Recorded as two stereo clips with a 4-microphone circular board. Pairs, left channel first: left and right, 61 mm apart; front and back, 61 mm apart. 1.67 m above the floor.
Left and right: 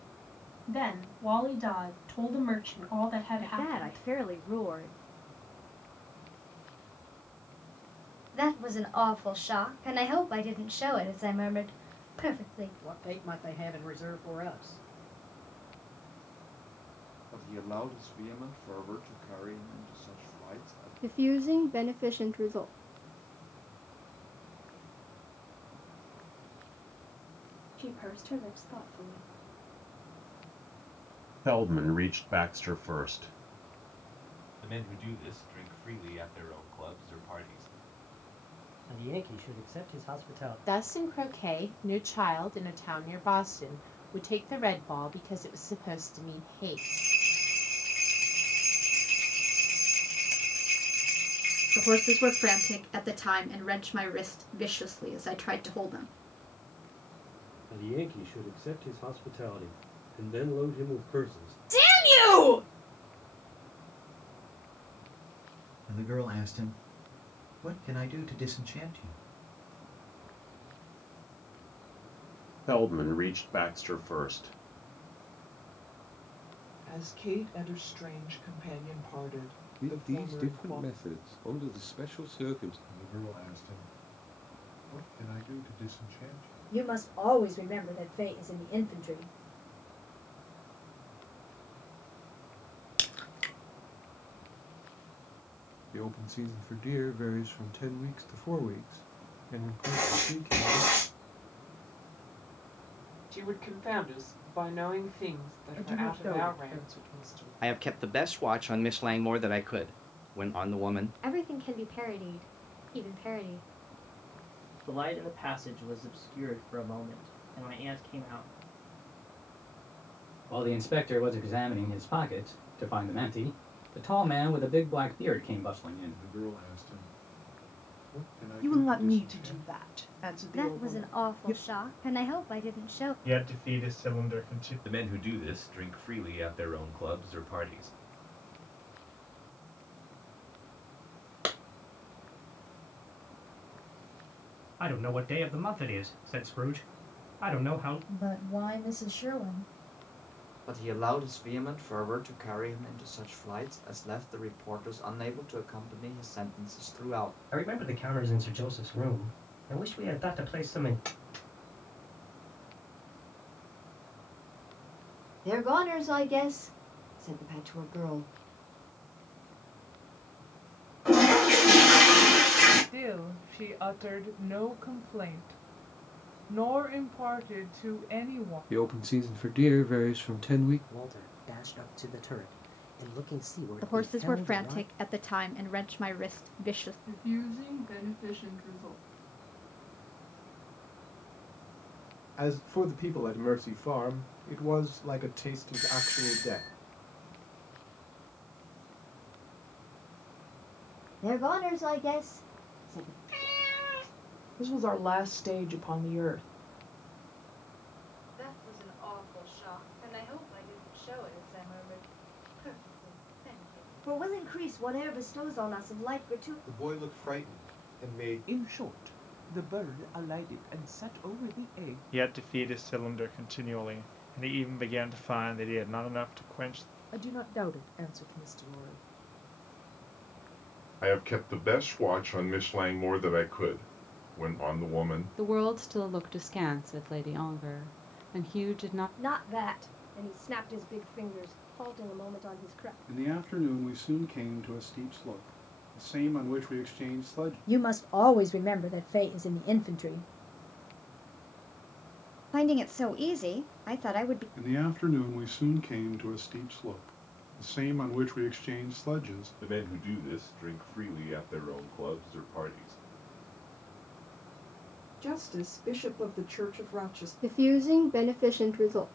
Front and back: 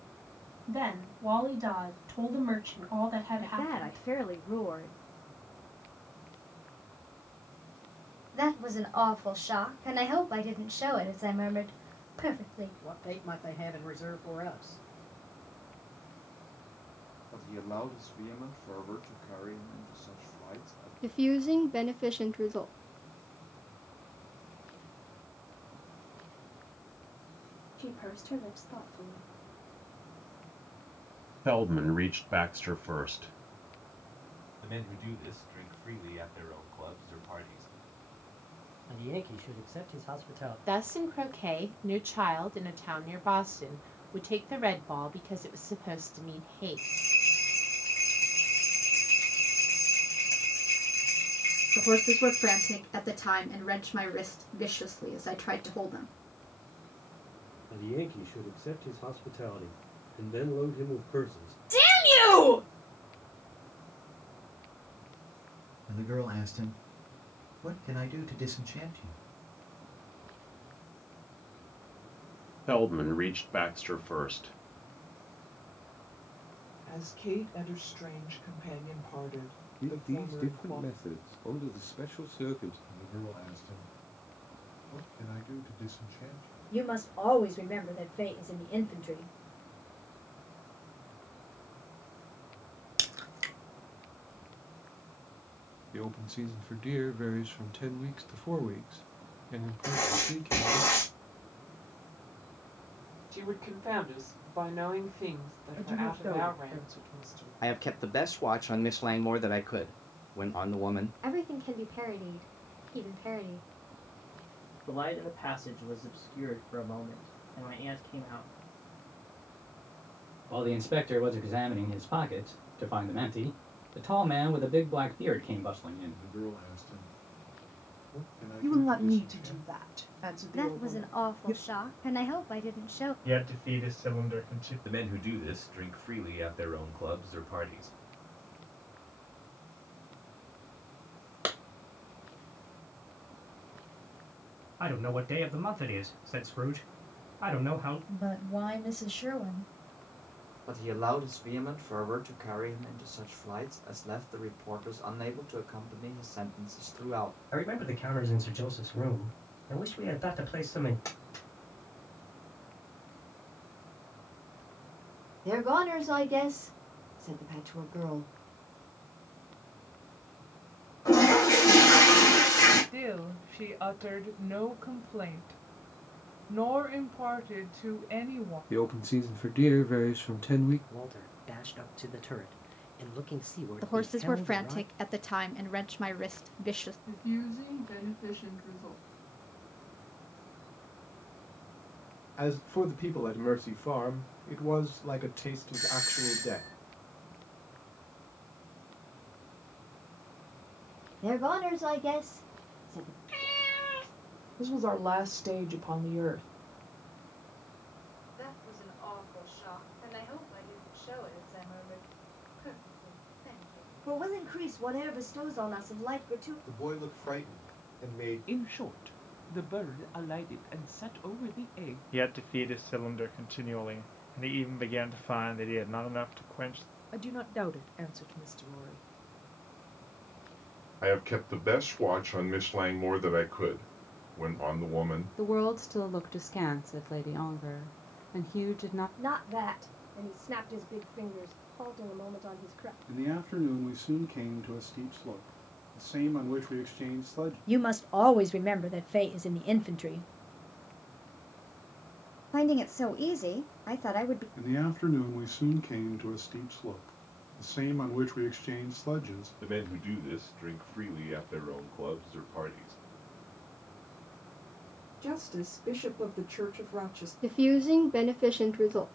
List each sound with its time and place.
0.7 s a woman speaking: 165° left, 3 m
3.4 s a woman speaking: 30° left, 0.6 m
8.3 s a woman speaking: 160° right, 1.7 m
12.8 s a man speaking: 30° left, 1.7 m
17.3 s a man speaking: 25° left, 1.1 m
21.0 s a woman speaking: 105° right, 0.5 m
27.8 s a woman speaking: 25° left, 1.3 m
31.4 s a man speaking: 135° right, 1.0 m
34.6 s a man speaking: 170° left, 3 m
38.9 s a man speaking: 140° right, 1.1 m
40.7 s a woman speaking: 130° left, 1.0 m
46.8 s a bell: straight ahead, 1.9 m
51.8 s a woman speaking: 5° right, 2 m
57.7 s a man speaking: 25° left, 3 m
61.7 s a shout: 45° left, 2 m
65.9 s a man speaking: 160° right, 2.5 m
72.7 s a man speaking: 70° left, 1.2 m
76.8 s a woman speaking: 25° left, 2.0 m
79.8 s a man speaking: 10° left, 0.6 m
82.9 s a man speaking: 35° left, 1.9 m
86.7 s a woman speaking: 50° left, 2 m
93.0 s a crack: 150° left, 0.5 m
95.9 s a man speaking: 110° left, 0.9 m
99.8 s writing: 30° left, 3 m
103.3 s a woman speaking: 165° left, 3 m
105.8 s a woman speaking: 170° right, 1.9 m
107.6 s a man speaking: 10° right, 0.8 m
111.2 s a woman speaking: 160° right, 1.2 m
114.9 s a man speaking: 5° right, 2 m
120.5 s a man speaking: 150° left, 1.5 m
126.1 s a man speaking: 30° left, 2.5 m
128.6 s a woman speaking: 165° left, 0.7 m
130.5 s a woman speaking: 40° left, 0.6 m
133.2 s a man speaking: 150° left, 2 m
134.8 s a man speaking: 160° right, 2.5 m
141.4 s a clap: 145° right, 1.1 m
144.8 s a man speaking: 155° right, 1.9 m
148.1 s a woman speaking: 90° left, 1.5 m
150.7 s a man speaking: 175° left, 2.0 m
157.5 s a man speaking: 30° left, 3 m
161.1 s crumpling: 20° left, 2 m
165.4 s a woman speaking: 160° right, 1.3 m
171.1 s a toilet flushing: 5° left, 1.8 m
172.9 s a woman speaking: 140° right, 1.0 m
178.7 s a man speaking: 15° left, 0.7 m
180.9 s a man speaking: 70° left, 0.9 m
183.8 s a woman speaking: 65° left, 0.5 m
187.1 s a woman speaking: 40° left, 3 m
192.4 s a man speaking: 50° left, 1.3 m
195.7 s a doorbell: 20° left, 1.1 m
201.2 s a woman speaking: 130° left, 1.0 m
203.3 s a cat meowing: 60° left, 2.0 m
204.6 s a woman speaking: 160° left, 1.5 m
208.3 s a woman speaking: 30° left, 3 m
214.1 s a woman speaking: 150° left, 1.9 m
216.7 s a man speaking: 15° left, 2 m
218.5 s a woman speaking: 55° right, 0.7 m
222.1 s a man speaking: 15° left, 0.6 m
227.1 s a woman speaking: 80° left, 0.7 m
231.0 s a man speaking: 150° left, 1.8 m
235.4 s a woman speaking: 15° right, 0.8 m
239.2 s a woman speaking: 170° left, 1.1 m
243.1 s a man speaking: 170° right, 2 m
247.7 s a woman speaking: 95° left, 0.6 m
252.5 s a woman speaking: 10° left, 0.7 m
254.6 s a man speaking: 15° left, 1.2 m
259.6 s a man speaking: 150° left, 1.4 m
265.2 s a woman speaking: 170° right, 1.6 m
267.4 s a woman speaking: 115° right, 0.6 m